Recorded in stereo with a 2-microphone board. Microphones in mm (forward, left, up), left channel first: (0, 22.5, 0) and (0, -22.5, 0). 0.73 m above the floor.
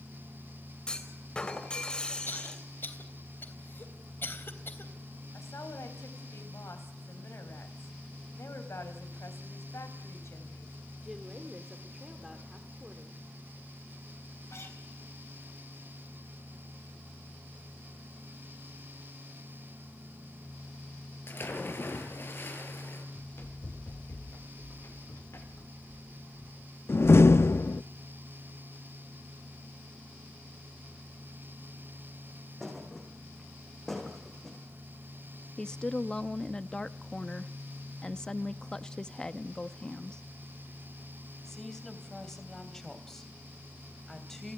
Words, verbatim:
I saw what I took to be mosques and minarets. They were about as impressive as factory chimneys. Jim Lane lives up the trail about half a quarter. He stood alone in a dark corner and suddenly clutched his head in both hands. Season and fry some lamb chops. Add two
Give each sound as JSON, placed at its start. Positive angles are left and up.
{"t": 0.9, "sound": "a clunk", "side_deg": 20, "distance_m": 3.5}
{"t": 2.3, "sound": "a cough", "side_deg": 50, "distance_m": 3.5}
{"t": 5.3, "sound": "a woman speaking", "side_deg": 80, "distance_m": 4.0}
{"t": 11.0, "sound": "a woman speaking", "side_deg": -10, "distance_m": 1.7}
{"t": 14.5, "sound": "a guitar", "side_deg": 80, "distance_m": 8.0}
{"t": 21.3, "sound": "a splash", "side_deg": 55, "distance_m": 5.0}
{"t": 23.1, "sound": "running footsteps", "side_deg": 60, "distance_m": 9.0}
{"t": 26.9, "sound": "a door slam", "side_deg": 65, "distance_m": 0.5}
{"t": 32.6, "sound": "a thud", "side_deg": 5, "distance_m": 5.5}
{"t": 35.6, "sound": "a woman speaking", "side_deg": 15, "distance_m": 0.7}
{"t": 41.5, "sound": "a woman speaking", "side_deg": 10, "distance_m": 3.5}